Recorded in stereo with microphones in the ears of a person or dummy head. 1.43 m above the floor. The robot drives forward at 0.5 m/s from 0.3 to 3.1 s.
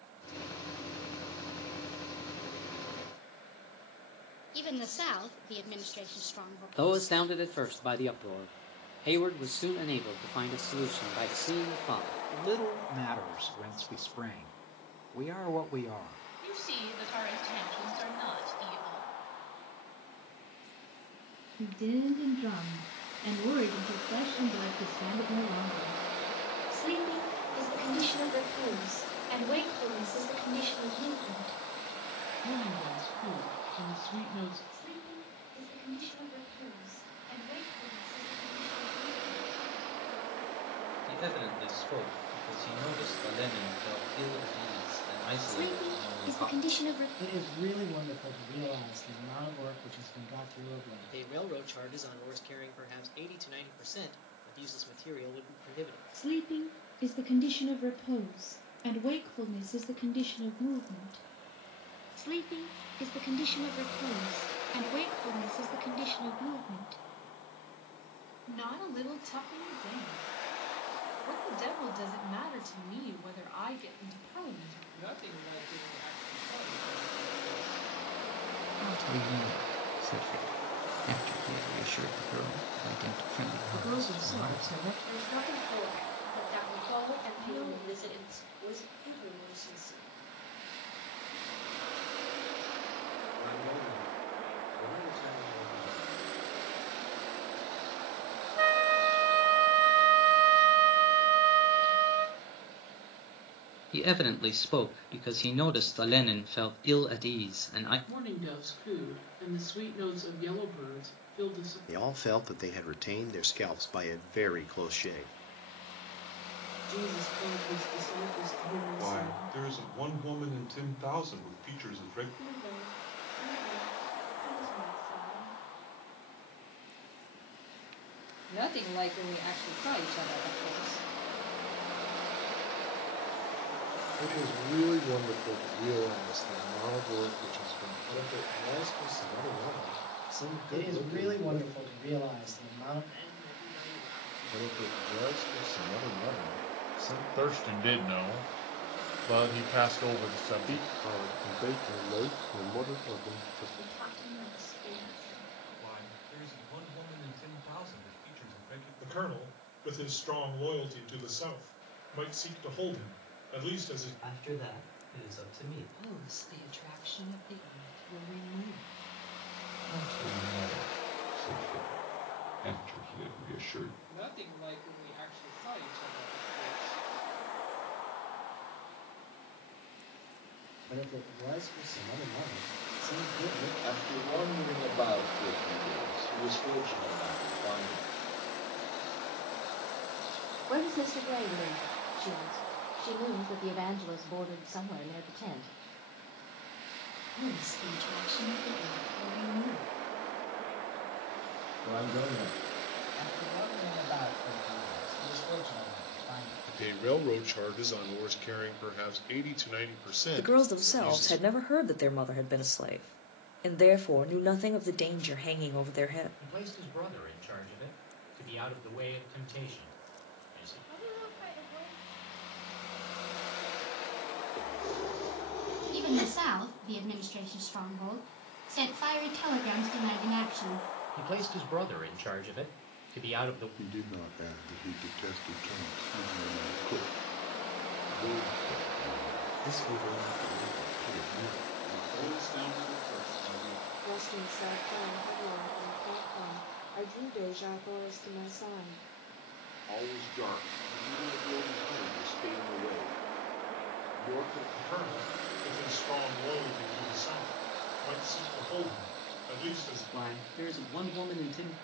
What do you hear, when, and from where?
4.5 s a woman speaking: 35° left (ahead or behind), 0.6 m
6.8 s a man speaking: 35° left (ahead or behind), 0.5 m
12.3 s a man speaking: 10° left (ahead or behind), 0.7 m
16.4 s a woman speaking: 45° left (ahead or behind), 1.6 m
21.6 s a woman speaking: 45° right (ahead or behind), 1.8 m
26.7 s a woman speaking: 35° left (ahead or behind), 4 m
32.4 s a woman speaking: 40° left (ahead or behind), 1.9 m
34.7 s a woman speaking: 20° left (ahead or behind), 4.5 m
41.1 s a man speaking: 10° right (ahead or behind), 1.7 m
45.5 s a woman speaking: 60° left (ahead or behind), 1.1 m
47.2 s a man speaking: 40° right (ahead or behind), 1.6 m
51.0 s a man speaking: 70° left (ahead or behind), 1.2 m
56.1 s a woman speaking: 40° left (ahead or behind), 2 m
62.2 s a woman speaking: 25° left (ahead or behind), 0.9 m
68.5 s a woman speaking: 60° left (ahead or behind), 2 m
74.9 s a woman speaking: 55° left (ahead or behind), 3 m
78.8 s a man speaking: 65° right (ahead or behind), 0.6 m
83.7 s a woman speaking: 45° right (ahead or behind), 1.2 m
85.1 s a woman speaking: 40° left (ahead or behind), 2.5 m
87.4 s a woman speaking: 70° left (ahead or behind), 3 m
93.4 s a man speaking: 65° left (ahead or behind), 3 m
98.6 s a flute: 15° right (ahead or behind), 0.8 m
103.9 s a man speaking: 20° left (ahead or behind), 0.8 m
108.1 s a woman speaking: 85° left, 4 m
111.9 s a man speaking: 60° left (ahead or behind), 0.5 m
116.9 s a woman speaking: 75° left (ahead or behind), 3.5 m
119.0 s a man speaking: 5° left (ahead or behind), 2 m
122.4 s a woman speaking: 15° left (ahead or behind), 4.5 m
128.5 s a woman speaking: 35° left (ahead or behind), 1.2 m
134.2 s a man speaking: centre (ahead or behind), 1.4 m
138.1 s a man speaking: 80° left, 3 m
140.7 s a man speaking: centre (ahead or behind), 3 m
143.1 s a man speaking: 85° left, 3.5 m
144.5 s a man speaking: 25° right (ahead or behind), 1.0 m
147.3 s a man speaking: 25° right (ahead or behind), 1.0 m
150.7 s a man speaking: 15° left (ahead or behind), 0.9 m
153.8 s a woman speaking: 20° left (ahead or behind), 4 m
155.8 s a man speaking: 20° left (ahead or behind), 4.5 m
159.0 s a man speaking: 70° left (ahead or behind), 3.5 m
164.2 s a man speaking: 20° left (ahead or behind), 4.5 m
165.9 s a woman speaking: 65° left (ahead or behind), 1.6 m
169.9 s a man speaking: 50° left (ahead or behind), 3.5 m
174.1 s a woman speaking: 40° left (ahead or behind), 3 m
180.9 s a man speaking: 80° left, 4.5 m
183.8 s a man speaking: 35° left (ahead or behind), 3 m
190.7 s a woman speaking: 5° left (ahead or behind), 1.1 m
197.3 s a woman speaking: 45° left (ahead or behind), 2.5 m
201.8 s a man speaking: 25° right (ahead or behind), 1.6 m
203.2 s a man speaking: 80° left, 4.5 m
206.7 s a man speaking: 65° left (ahead or behind), 1.1 m
210.4 s a woman speaking: 50° left (ahead or behind), 0.6 m
216.4 s a man speaking: 70° left (ahead or behind), 4 m
220.9 s a woman speaking: 25° right (ahead or behind), 1.6 m
224.6 s keys jangling: 35° left (ahead or behind), 0.7 m
225.9 s a woman speaking: 30° right (ahead or behind), 1.9 m
231.2 s a man speaking: 10° right (ahead or behind), 1.5 m
233.8 s a man speaking: 40° left (ahead or behind), 1.1 m
239.6 s a man speaking: 80° left, 1.0 m
242.1 s a man speaking: 25° left (ahead or behind), 1.9 m
244.0 s a woman speaking: 60° left (ahead or behind), 0.7 m
249.9 s a man speaking: 25° left (ahead or behind), 1.5 m
254.8 s a man speaking: 5° left (ahead or behind), 3.5 m
260.1 s a man speaking: 45° left (ahead or behind), 2 m